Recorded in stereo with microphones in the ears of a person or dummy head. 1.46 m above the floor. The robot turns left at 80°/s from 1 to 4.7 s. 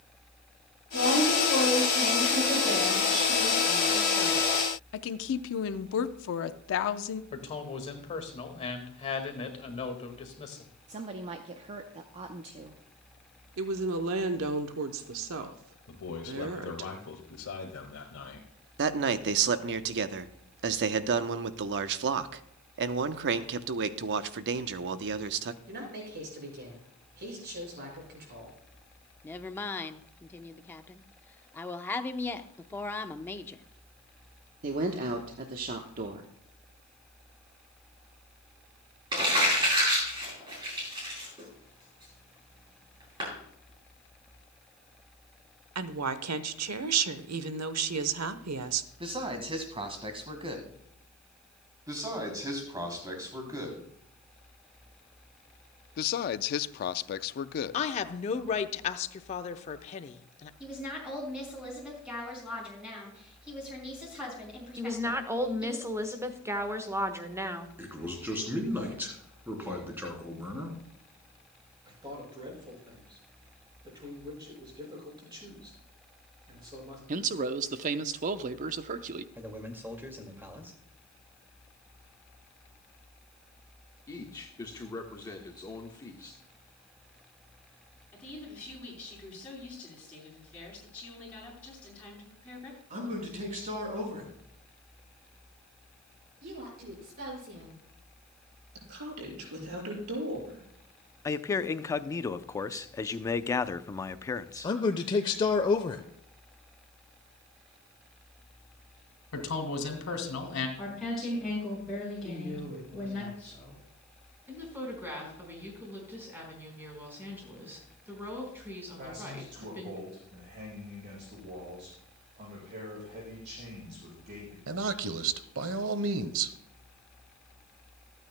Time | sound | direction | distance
0.9 | a woman speaking | 90° left | 7 m
4.9 | a woman speaking | 75° left (ahead or behind) | 0.7 m
7.3 | a man speaking | 35° left (ahead or behind) | 1.9 m
10.9 | a woman speaking | 30° right (ahead or behind) | 0.8 m
13.6 | a woman speaking | 75° right (ahead or behind) | 0.9 m
15.9 | a man speaking | 80° left | 1.7 m
18.8 | a man speaking | 65° right (ahead or behind) | 0.8 m
25.7 | a man speaking | 50° right (ahead or behind) | 6 m
29.2 | a woman speaking | 10° left (ahead or behind) | 0.8 m
34.6 | a man speaking | 50° right (ahead or behind) | 1.1 m
39.1 | crumpling | 20° right (ahead or behind) | 9 m
45.8 | a woman speaking | 80° right | 1.0 m
49.0 | a man speaking | 25° right (ahead or behind) | 1.9 m
51.9 | a man speaking | 15° right (ahead or behind) | 3.5 m
56.0 | a man speaking | 50° left (ahead or behind) | 0.6 m
57.7 | a woman speaking | 35° left (ahead or behind) | 0.8 m
60.6 | a woman speaking | 5° right (ahead or behind) | 6 m
64.8 | a woman speaking | 10° right (ahead or behind) | 1.3 m
67.8 | a man speaking | 5° right (ahead or behind) | 3 m
71.8 | a man speaking | 20° right (ahead or behind) | 6 m
77.1 | a man speaking | 40° right (ahead or behind) | 0.7 m
79.3 | a man speaking | 10° right (ahead or behind) | 2 m
84.1 | a man speaking | 20° left (ahead or behind) | 1.3 m
88.1 | a woman speaking | 10° left (ahead or behind) | 7.5 m
92.9 | a man speaking | 40° right (ahead or behind) | 6 m
96.4 | a woman speaking | 50° right (ahead or behind) | 5 m
98.8 | a woman speaking | 80° right | 6 m
101.2 | a man speaking | 20° left (ahead or behind) | 0.5 m
104.6 | a man speaking | 25° left (ahead or behind) | 0.7 m
109.3 | a man speaking | 85° left | 2.5 m
110.8 | a woman speaking | centre (ahead or behind) | 5 m
112.2 | a man speaking | 10° left (ahead or behind) | 6.5 m
114.5 | a woman speaking | 10° right (ahead or behind) | 4.5 m
119.0 | a man speaking | 40° right (ahead or behind) | 7.5 m
124.7 | a man speaking | 70° right (ahead or behind) | 1.0 m